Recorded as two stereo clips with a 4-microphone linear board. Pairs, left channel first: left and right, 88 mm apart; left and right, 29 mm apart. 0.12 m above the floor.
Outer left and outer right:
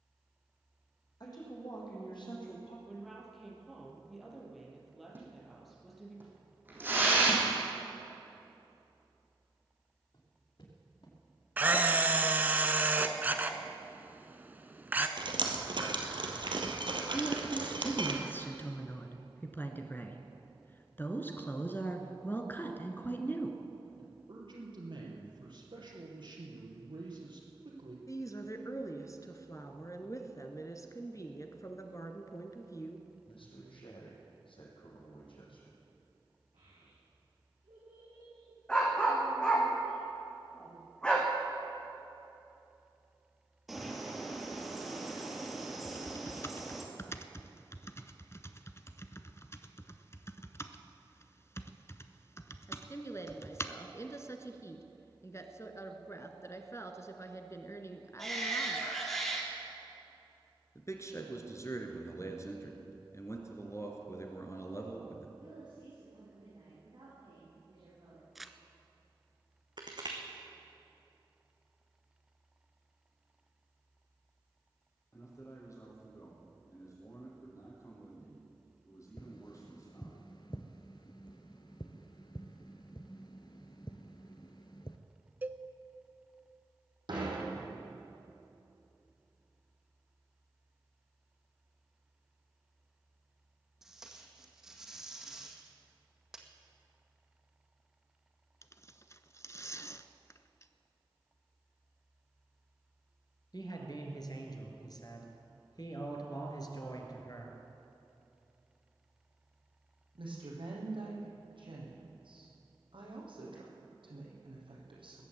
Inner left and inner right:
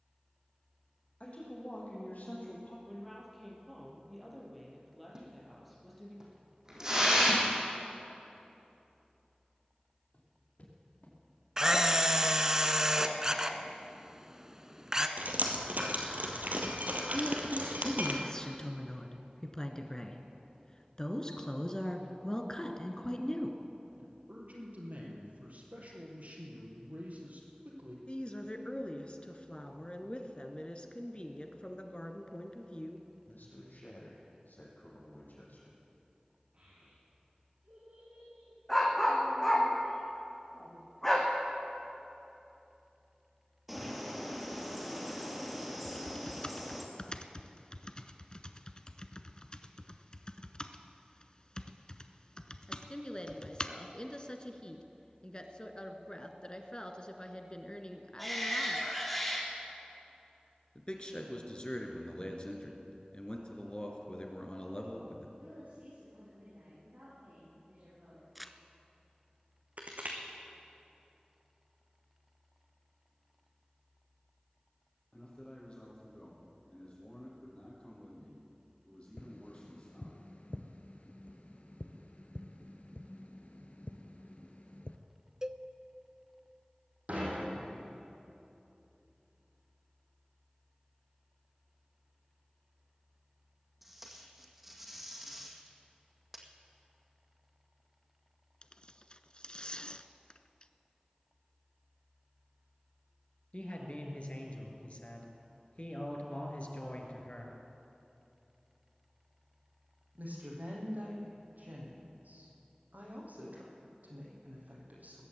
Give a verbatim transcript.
I took a walk in your central park. When Ralph came home, the other wing at the left of the house was to be "We are proceeding, Mister Tollinord," replied Debray. "Those clothes are well cut and quite new." "Urgent demand for special machinery raises quickly." "These are the earliest to flower, and with them it is convenient from the garden point of view." "Mister Cherry," said Colonel Winchester. I stimulated myself into such a heat and got so out of breath that I felt as if I had been earning I don't know how much. The big shed was deserted when the lads entered, and went to the loft where they were on a level with the "Philip ceased to come at midnight without pay, my dear brother." Enough that I resolved to go, and as Lorna could not come with me, it was even worse than stopping. She had been his angel, he said. He owed all his joy to her. Mister Van Dyke Jennings, I also tried to make an effective solution.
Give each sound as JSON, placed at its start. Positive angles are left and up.
{"t": 1.2, "sound": "a woman speaking", "side_deg": 50, "distance_m": 5.0}
{"t": 2.9, "sound": "a woman speaking", "side_deg": 0, "distance_m": 4.0}
{"t": 5.2, "sound": "a splash", "side_deg": -20, "distance_m": 3.5}
{"t": 10.1, "sound": "footsteps", "side_deg": 55, "distance_m": 4.5}
{"t": 11.6, "sound": "a camera shutter", "side_deg": -20, "distance_m": 0.8}
{"t": 15.2, "sound": "dripping", "side_deg": -65, "distance_m": 1.8}
{"t": 17.1, "sound": "a woman speaking", "side_deg": 25, "distance_m": 1.4}
{"t": 24.0, "sound": "a man speaking", "side_deg": -65, "distance_m": 3.0}
{"t": 28.1, "sound": "a woman speaking", "side_deg": 40, "distance_m": 1.3}
{"t": 33.3, "sound": "a man speaking", "side_deg": 75, "distance_m": 5.0}
{"t": 36.5, "sound": "a child speaking", "side_deg": -65, "distance_m": 6.5}
{"t": 38.7, "sound": "a dog barking", "side_deg": 10, "distance_m": 3.0}
{"t": 43.7, "sound": "a bird", "side_deg": 0, "distance_m": 2.5}
{"t": 45.9, "sound": "typing on a keyboard", "side_deg": 30, "distance_m": 0.7}
{"t": 52.7, "sound": "a woman speaking", "side_deg": 35, "distance_m": 1.2}
{"t": 58.2, "sound": "a shout", "side_deg": 10, "distance_m": 2.5}
{"t": 60.8, "sound": "a man speaking", "side_deg": 35, "distance_m": 1.9}
{"t": 65.4, "sound": "a woman speaking", "side_deg": -60, "distance_m": 6.5}
{"t": 68.3, "sound": "crumpling", "side_deg": 0, "distance_m": 0.6}
{"t": 69.8, "sound": "crushing", "side_deg": -55, "distance_m": 2.5}
{"t": 75.1, "sound": "a man speaking", "side_deg": 35, "distance_m": 5.5}
{"t": 79.2, "sound": "tapping", "side_deg": 60, "distance_m": 0.8}
{"t": 85.4, "sound": "a cowbell", "side_deg": -20, "distance_m": 0.5}
{"t": 87.1, "sound": "dishes clattering", "side_deg": -60, "distance_m": 4.0}
{"t": 93.8, "sound": "tape being pulled", "side_deg": -5, "distance_m": 1.9}
{"t": 98.6, "sound": "tearing paper", "side_deg": 35, "distance_m": 0.5}
{"t": 103.5, "sound": "a man speaking", "side_deg": 50, "distance_m": 2.5}
{"t": 110.2, "sound": "a woman speaking", "side_deg": -70, "distance_m": 4.5}